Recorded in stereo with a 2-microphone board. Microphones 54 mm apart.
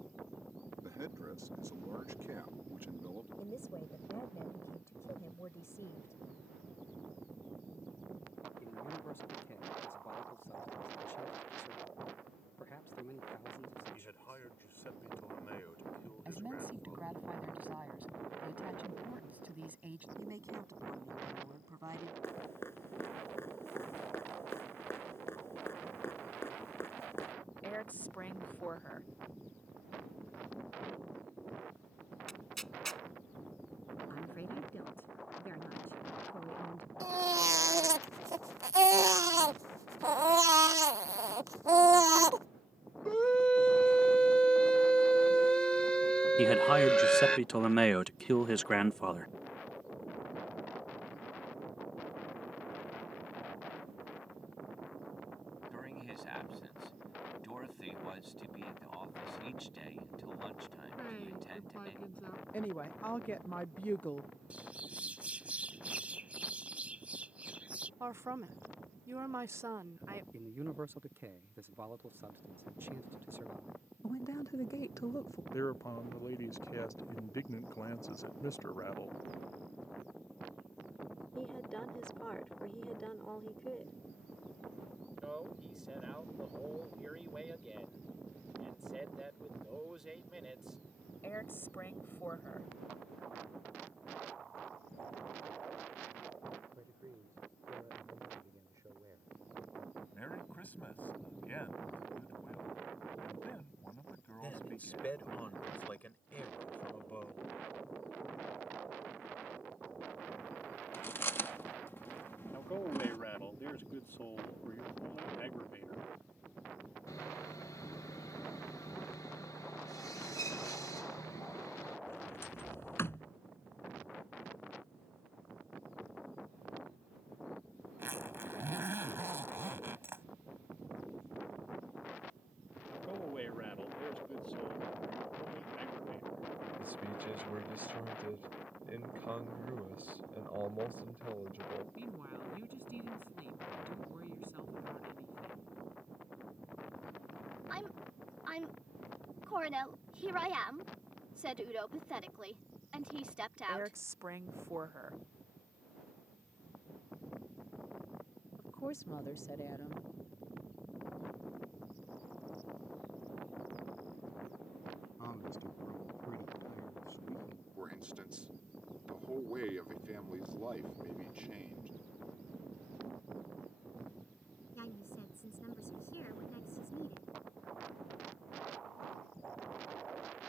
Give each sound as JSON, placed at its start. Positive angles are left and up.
{"t": 0.8, "sound": "a man speaking", "side_deg": -85}
{"t": 3.4, "sound": "a woman speaking", "side_deg": 55}
{"t": 8.6, "sound": "a man speaking", "side_deg": 45}
{"t": 13.9, "sound": "a man speaking", "side_deg": 45}
{"t": 16.2, "sound": "a woman speaking", "side_deg": -30}
{"t": 20.2, "sound": "a woman speaking", "side_deg": -65}
{"t": 22.2, "sound": "dripping", "side_deg": 45}
{"t": 27.6, "sound": "a woman speaking", "side_deg": 30}
{"t": 32.3, "sound": "tearing paper", "side_deg": 5}
{"t": 34.1, "sound": "a woman speaking", "side_deg": 40}
{"t": 37.0, "sound": "a baby crying", "side_deg": -65}
{"t": 43.0, "sound": "a scream", "side_deg": 15}
{"t": 46.4, "sound": "a man speaking", "side_deg": 10}
{"t": 55.7, "sound": "a man speaking", "side_deg": 0}
{"t": 61.0, "sound": "a woman speaking", "side_deg": 25}
{"t": 62.5, "sound": "a woman speaking", "side_deg": 25}
{"t": 64.5, "sound": "a bird", "side_deg": -25}
{"t": 68.0, "sound": "a woman speaking", "side_deg": -55}
{"t": 70.3, "sound": "a man speaking", "side_deg": -40}
{"t": 74.0, "sound": "a woman speaking", "side_deg": 70}
{"t": 75.5, "sound": "a man speaking", "side_deg": 70}
{"t": 81.3, "sound": "a woman speaking", "side_deg": 15}
{"t": 85.2, "sound": "a man speaking", "side_deg": -10}
{"t": 91.2, "sound": "a woman speaking", "side_deg": 40}
{"t": 96.8, "sound": "a man speaking", "side_deg": -80}
{"t": 100.1, "sound": "a man speaking", "side_deg": 30}
{"t": 104.4, "sound": "a man speaking", "side_deg": 30}
{"t": 110.9, "sound": "chewing", "side_deg": 45}
{"t": 112.5, "sound": "a man speaking", "side_deg": 45}
{"t": 117.1, "sound": "sawing", "side_deg": 80}
{"t": 122.1, "sound": "a sliding door", "side_deg": 50}
{"t": 128.0, "sound": "a zipper", "side_deg": -45}
{"t": 132.9, "sound": "a man speaking", "side_deg": 20}
{"t": 136.8, "sound": "a man speaking", "side_deg": -30}
{"t": 141.9, "sound": "a woman speaking", "side_deg": -35}
{"t": 147.7, "sound": "a woman speaking", "side_deg": -20}
{"t": 153.7, "sound": "a woman speaking", "side_deg": -55}
{"t": 158.6, "sound": "a woman speaking", "side_deg": 55}
{"t": 165.2, "sound": "a man speaking", "side_deg": 65}
{"t": 167.8, "sound": "a man speaking", "side_deg": -20}
{"t": 174.8, "sound": "a woman speaking", "side_deg": 50}